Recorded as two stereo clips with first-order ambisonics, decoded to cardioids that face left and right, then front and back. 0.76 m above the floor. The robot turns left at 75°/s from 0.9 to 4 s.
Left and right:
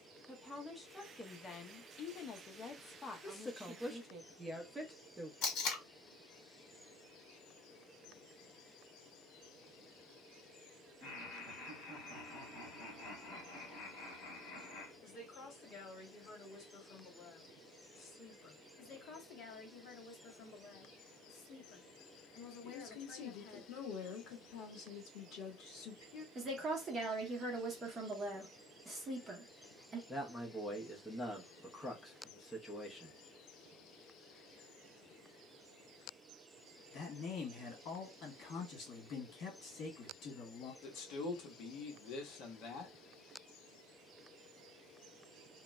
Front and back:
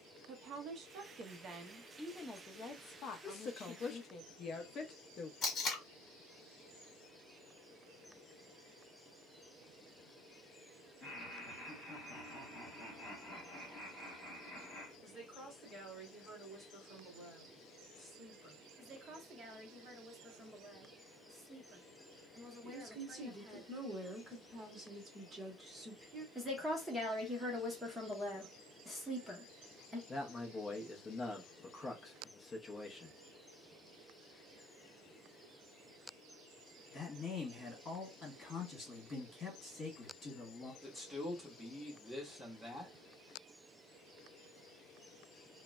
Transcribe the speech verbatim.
Capella struck him then, even as the red spot this on the accomplished. The outfit, the As they crossed the gallery, he heard a whisper from below. Sleeper. As they crossed the gallery, he heard a whisper from below. Sleeper. And was aware of a conceded that nowhere could Palisades be judged superior. As they crossed the gallery, he heard a whisper from below. The sleeper. And that, my boy, is the nub, or crux of the situation. That name had all unconsciously been kept sacred to the law. Is it still to be this and that?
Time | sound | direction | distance
0.3 | a woman speaking | straight behind | 0.5 m
3.2 | a woman speaking | 40° left | 0.5 m
5.4 | tape being pulled | 60° left | 1.5 m
11.0 | laughter | 55° left | 1.5 m
15.0 | a woman speaking | 70° left | 1.4 m
18.8 | a woman speaking | 105° left | 0.9 m
22.6 | a woman speaking | 115° left | 1.1 m
26.4 | a woman speaking | 95° right | 0.8 m
30.1 | a man speaking | 15° left | 0.6 m
36.9 | a man speaking | 60° left | 1.6 m
40.8 | a man speaking | 90° left | 0.9 m